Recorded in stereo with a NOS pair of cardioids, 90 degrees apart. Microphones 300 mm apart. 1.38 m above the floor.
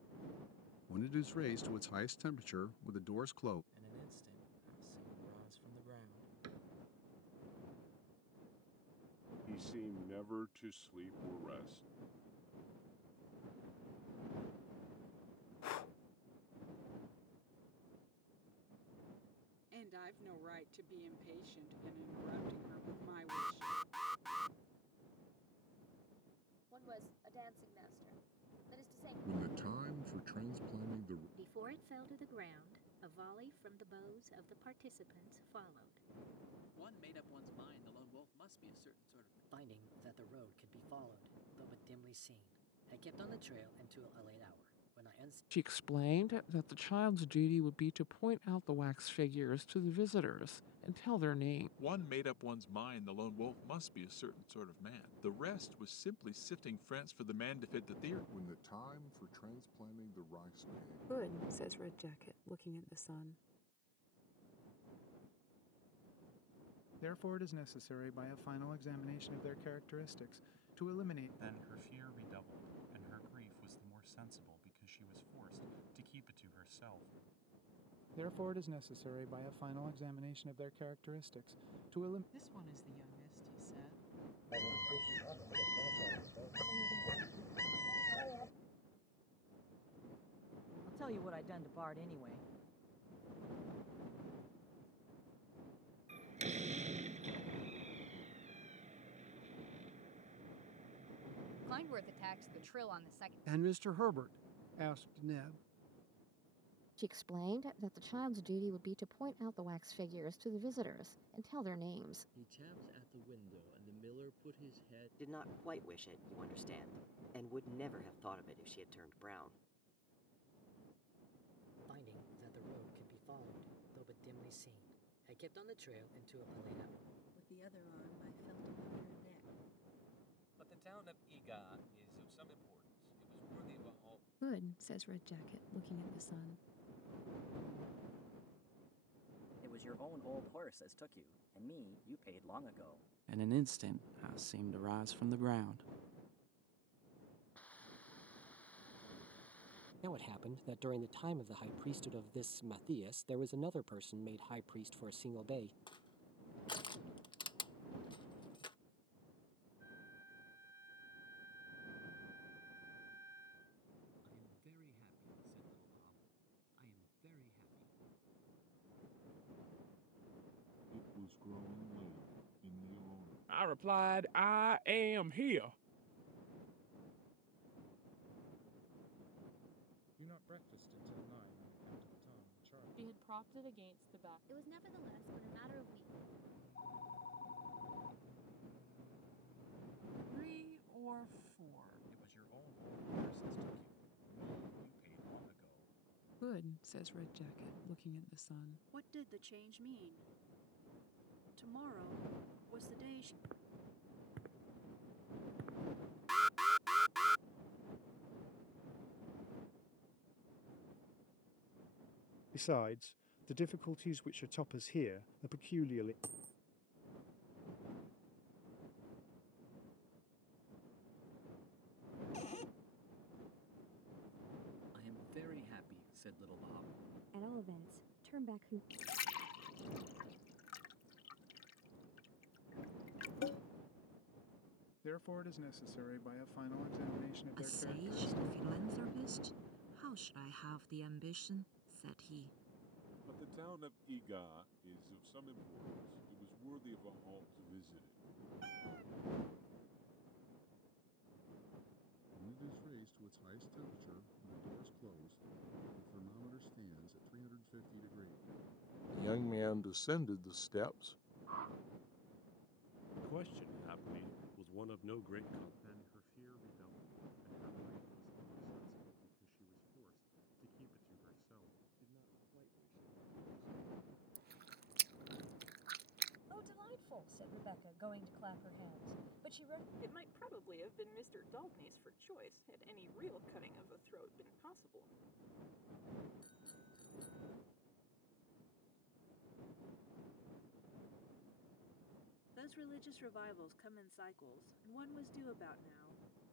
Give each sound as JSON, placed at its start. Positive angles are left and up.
{"t": 0.9, "sound": "a man speaking", "azimuth_deg": 55}
{"t": 3.7, "sound": "a man speaking", "azimuth_deg": -45}
{"t": 6.4, "sound": "a cupboard door", "azimuth_deg": -60}
{"t": 9.5, "sound": "a man speaking", "azimuth_deg": 0}
{"t": 15.6, "sound": "breathing", "azimuth_deg": 65}
{"t": 19.7, "sound": "a woman speaking", "azimuth_deg": -40}
{"t": 23.3, "sound": "an alarm", "azimuth_deg": 0}
{"t": 26.7, "sound": "a woman speaking", "azimuth_deg": -10}
{"t": 29.2, "sound": "a man speaking", "azimuth_deg": -30}
{"t": 31.4, "sound": "a woman speaking", "azimuth_deg": -40}
{"t": 36.8, "sound": "a man speaking", "azimuth_deg": 50}
{"t": 39.5, "sound": "a man speaking", "azimuth_deg": -50}
{"t": 45.5, "sound": "a woman speaking", "azimuth_deg": 60}
{"t": 51.8, "sound": "a man speaking", "azimuth_deg": 65}
{"t": 58.3, "sound": "a man speaking", "azimuth_deg": 15}
{"t": 61.1, "sound": "a woman speaking", "azimuth_deg": 5}
{"t": 67.0, "sound": "a man speaking", "azimuth_deg": 55}
{"t": 71.4, "sound": "a man speaking", "azimuth_deg": -65}
{"t": 78.2, "sound": "a man speaking", "azimuth_deg": -20}
{"t": 82.3, "sound": "a woman speaking", "azimuth_deg": 0}
{"t": 84.5, "sound": "a scream", "azimuth_deg": 10}
{"t": 90.9, "sound": "a man speaking", "azimuth_deg": 0}
{"t": 96.1, "sound": "a door slam", "azimuth_deg": -25}
{"t": 101.7, "sound": "a woman speaking", "azimuth_deg": -60}
{"t": 103.5, "sound": "a man speaking", "azimuth_deg": -60}
{"t": 107.0, "sound": "a woman speaking", "azimuth_deg": -15}
{"t": 112.3, "sound": "a man speaking", "azimuth_deg": -25}
{"t": 115.2, "sound": "a man speaking", "azimuth_deg": 5}
{"t": 121.9, "sound": "a man speaking", "azimuth_deg": -35}
{"t": 127.3, "sound": "a woman speaking", "azimuth_deg": 40}
{"t": 130.6, "sound": "a man speaking", "azimuth_deg": 0}
{"t": 134.4, "sound": "a woman speaking", "azimuth_deg": 40}
{"t": 139.6, "sound": "a man speaking", "azimuth_deg": 10}
{"t": 143.3, "sound": "a man speaking", "azimuth_deg": -55}
{"t": 147.6, "sound": "a hiss", "azimuth_deg": 5}
{"t": 150.0, "sound": "a man speaking", "azimuth_deg": -20}
{"t": 155.9, "sound": "crushing", "azimuth_deg": 15}
{"t": 159.8, "sound": "a flute", "azimuth_deg": -10}
{"t": 164.2, "sound": "a man speaking", "azimuth_deg": -35}
{"t": 170.9, "sound": "a man speaking", "azimuth_deg": -20}
{"t": 173.5, "sound": "a woman speaking", "azimuth_deg": -30}
{"t": 180.2, "sound": "a man speaking", "azimuth_deg": -20}
{"t": 183.0, "sound": "a woman speaking", "azimuth_deg": -20}
{"t": 184.5, "sound": "a woman speaking", "azimuth_deg": -40}
{"t": 186.6, "sound": "a phone ringing", "azimuth_deg": 30}
{"t": 190.3, "sound": "a woman speaking", "azimuth_deg": -55}
{"t": 192.1, "sound": "a man speaking", "azimuth_deg": 35}
{"t": 196.4, "sound": "a woman speaking", "azimuth_deg": 55}
{"t": 198.9, "sound": "a woman speaking", "azimuth_deg": -45}
{"t": 203.4, "sound": "footsteps", "azimuth_deg": -45}
{"t": 206.3, "sound": "an alarm", "azimuth_deg": 0}
{"t": 212.5, "sound": "a man speaking", "azimuth_deg": 25}
{"t": 216.2, "sound": "a dropped coin", "azimuth_deg": -10}
{"t": 222.3, "sound": "a cupboard door", "azimuth_deg": 25}
{"t": 224.9, "sound": "a man speaking", "azimuth_deg": -50}
{"t": 227.3, "sound": "a woman speaking", "azimuth_deg": -45}
{"t": 228.9, "sound": "a splash", "azimuth_deg": 55}
{"t": 235.0, "sound": "a man speaking", "azimuth_deg": 45}
{"t": 237.6, "sound": "a woman speaking", "azimuth_deg": -50}
{"t": 243.3, "sound": "a man speaking", "azimuth_deg": -15}
{"t": 248.6, "sound": "a cat meowing", "azimuth_deg": -45}
{"t": 252.3, "sound": "a man speaking", "azimuth_deg": -15}
{"t": 259.1, "sound": "a man speaking", "azimuth_deg": 15}
{"t": 261.5, "sound": "a whoosh", "azimuth_deg": -50}
{"t": 263.2, "sound": "a man speaking", "azimuth_deg": 50}
{"t": 265.8, "sound": "a man speaking", "azimuth_deg": 0}
{"t": 272.0, "sound": "a man speaking", "azimuth_deg": -70}
{"t": 274.4, "sound": "chewing", "azimuth_deg": -35}
{"t": 276.5, "sound": "a woman speaking", "azimuth_deg": -15}
{"t": 280.0, "sound": "a woman speaking", "azimuth_deg": 5}
{"t": 286.4, "sound": "a bicycle bell", "azimuth_deg": 15}
{"t": 292.6, "sound": "a woman speaking", "azimuth_deg": 40}